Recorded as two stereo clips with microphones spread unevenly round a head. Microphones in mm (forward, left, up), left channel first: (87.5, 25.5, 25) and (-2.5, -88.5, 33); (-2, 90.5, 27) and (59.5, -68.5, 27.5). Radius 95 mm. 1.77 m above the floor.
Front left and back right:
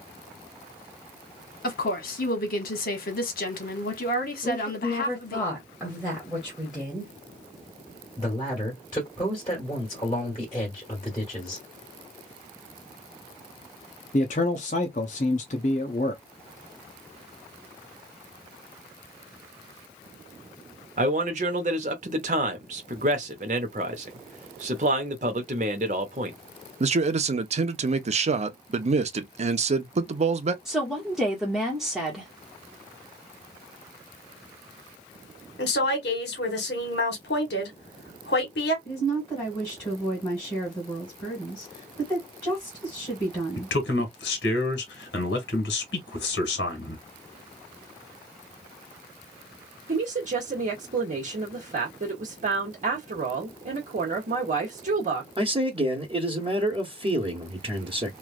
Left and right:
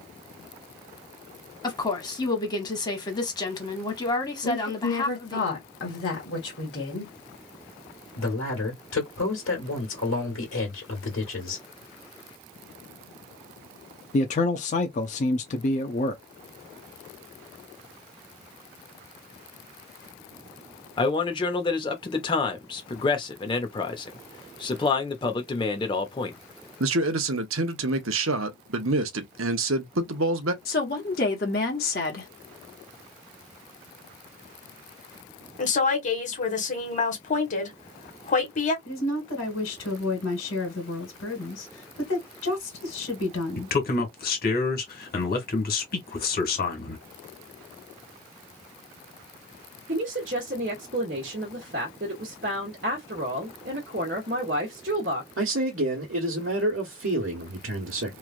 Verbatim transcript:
Of course, you will begin to say for this gentleman what you already said we on the behalf of the... thought of that which we did. The ladder took post at once along the edge of the ditches. The eternal cycle seems to be at work. I want a journal that is up to the times, progressive and enterprising, supplying the public demand at all points. Mister Edison attempted to make the shot, but missed it, and said, put the balls back. So one day the man said, and so I gazed where the Singing Mouse pointed, quite be it. It is not that I wish to avoid my share of the world's burdens, but that justice should be done. He took him up the stairs and left him to speak with Sir Simon. Can you suggest any explanation of the fact that it was found, after all, in a corner of my wife's jewel box? I say again, it is a matter of feeling, returned the secretary.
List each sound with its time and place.
1.6 s a woman speaking: 45° left, 1.2 m
4.4 s a woman speaking: 145° left, 1.4 m
8.2 s a man speaking: 125° left, 1.5 m
14.1 s a man speaking: 85° left, 0.5 m
21.0 s a man speaking: straight behind, 0.7 m
26.8 s a man speaking: 90° right, 0.6 m
30.6 s a woman speaking: 145° left, 1.2 m
35.6 s a woman speaking: 65° left, 1.5 m
38.9 s a woman speaking: 135° left, 1.7 m
43.6 s a man speaking: 75° left, 1.5 m
49.9 s a woman speaking: 105° right, 1.1 m
55.4 s a man speaking: 75° right, 1.0 m